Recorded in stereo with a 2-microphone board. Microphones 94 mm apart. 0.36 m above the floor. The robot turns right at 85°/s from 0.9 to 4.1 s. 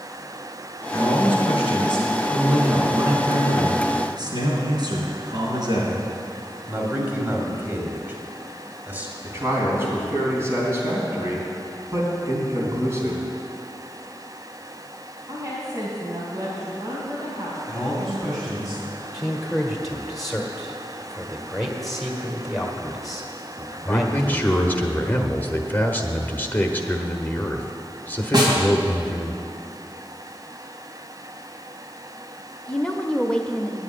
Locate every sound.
0.9 s a man speaking: 40° left, 3.5 m; by 6.0 s 50° right, 3.5 m
6.7 s a man speaking: 20° right (ahead or behind), 2.5 m
9.2 s a man speaking: 30° right (ahead or behind), 3.5 m
15.3 s a woman speaking: 40° right (ahead or behind), 2.5 m
17.7 s a man speaking: centre (ahead or behind), 2.5 m
19.1 s a man speaking: centre (ahead or behind), 1.6 m
23.9 s a man speaking: 20° left (ahead or behind), 1.0 m
28.3 s a snare drum: 50° right (ahead or behind), 3 m
32.7 s a woman speaking: 10° left (ahead or behind), 0.8 m